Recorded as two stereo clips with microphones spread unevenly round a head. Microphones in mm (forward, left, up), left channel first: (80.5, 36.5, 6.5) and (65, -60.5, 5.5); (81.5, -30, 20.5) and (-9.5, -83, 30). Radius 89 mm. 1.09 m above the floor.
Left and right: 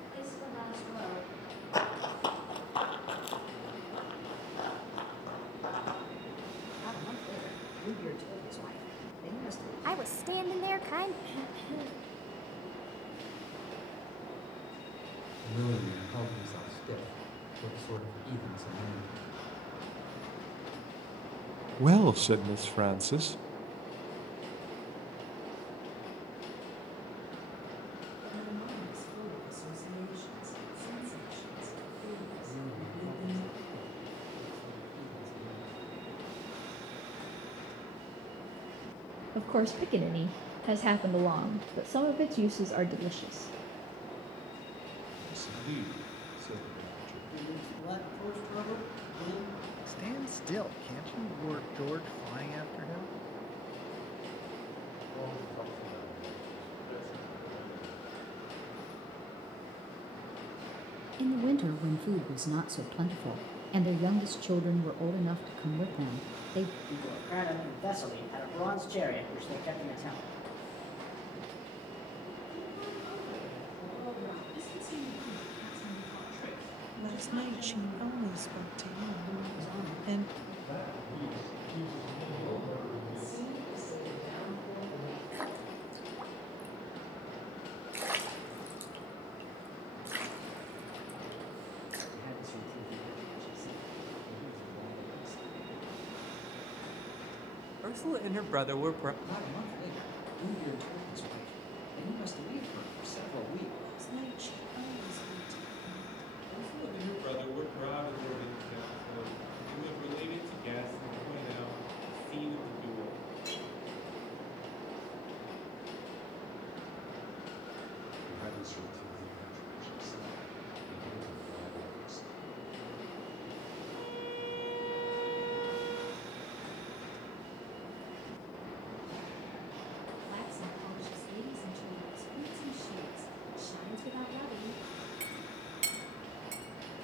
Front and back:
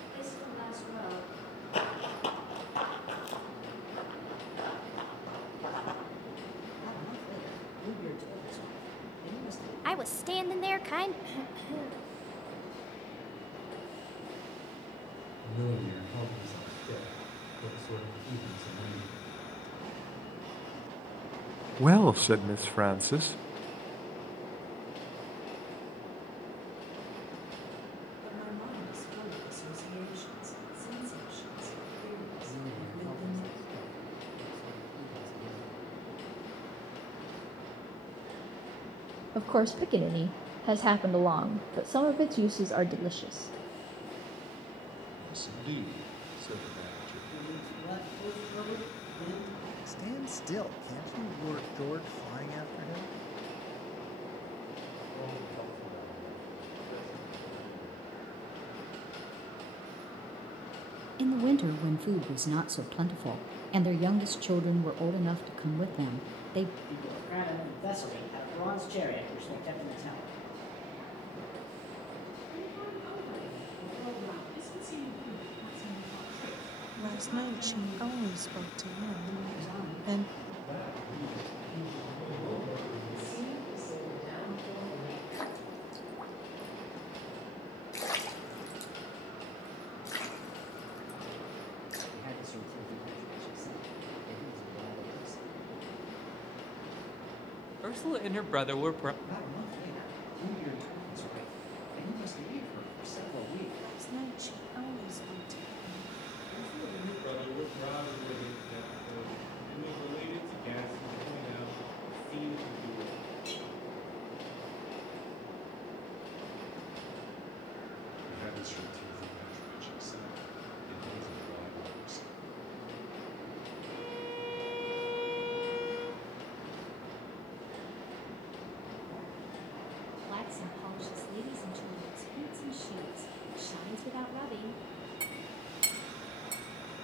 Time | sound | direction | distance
0.1 | a woman speaking | 165° left | 7.5 m
1.7 | running footsteps | 40° left | 1.4 m
6.8 | a man speaking | 15° left | 5 m
9.8 | a woman speaking | 55° right | 0.7 m
11.2 | throat clearing | 90° right | 5.5 m
15.4 | a man speaking | 45° left | 3.5 m
21.8 | a man speaking | 75° right | 0.5 m
28.2 | a woman speaking | 130° right | 3.5 m
32.4 | a man speaking | 100° right | 3.5 m
39.4 | a woman speaking | 95° right | 0.6 m
45.2 | a man speaking | 110° right | 1.6 m
47.3 | a man speaking | 65° left | 2 m
49.9 | a man speaking | 10° left | 0.6 m
55.1 | a man speaking | 60° left | 6 m
61.2 | a woman speaking | 120° right | 0.7 m
66.8 | a man speaking | 25° left | 3.5 m
72.5 | a woman speaking | 120° left | 9.5 m
74.5 | a woman speaking | 100° left | 9 m
77.0 | a woman speaking | 90° right | 0.6 m
79.2 | a woman speaking | 50° right | 4 m
80.6 | a man speaking | 85° left | 7 m
82.2 | a woman speaking | 115° left | 5 m
85.3 | a splash | 30° right | 3 m
92.1 | a man speaking | 100° right | 1.4 m
97.8 | a man speaking | 45° right | 0.9 m
99.2 | a man speaking | 50° left | 1.9 m
103.8 | a woman speaking | 90° right | 3.5 m
106.5 | a man speaking | 75° left | 4.5 m
113.4 | a clink | 20° left | 4 m
118.3 | a man speaking | 170° right | 3 m
123.8 | a violin | 150° left | 7 m
130.3 | a woman speaking | 110° right | 1.3 m
135.2 | a clink | 105° right | 4.5 m